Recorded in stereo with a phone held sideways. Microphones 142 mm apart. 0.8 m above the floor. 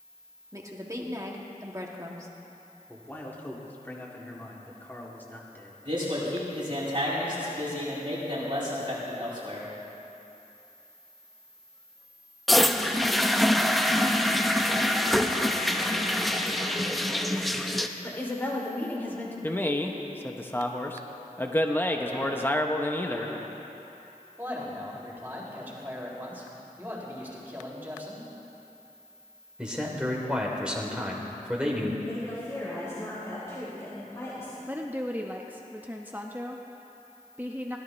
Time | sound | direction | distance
0.5 | a woman speaking | 20° right (ahead or behind) | 1.7 m
2.9 | a man speaking | 15° left (ahead or behind) | 2.0 m
5.8 | a man speaking | 35° right (ahead or behind) | 6 m
12.5 | a toilet flushing | centre (ahead or behind) | 0.7 m
18.0 | a woman speaking | 15° left (ahead or behind) | 3 m
19.4 | a man speaking | 15° left (ahead or behind) | 1.1 m
24.4 | a man speaking | 10° right (ahead or behind) | 4 m
29.6 | a man speaking | 5° right (ahead or behind) | 2.5 m
32.1 | a woman speaking | 20° left (ahead or behind) | 3 m
34.7 | a woman speaking | 15° right (ahead or behind) | 0.8 m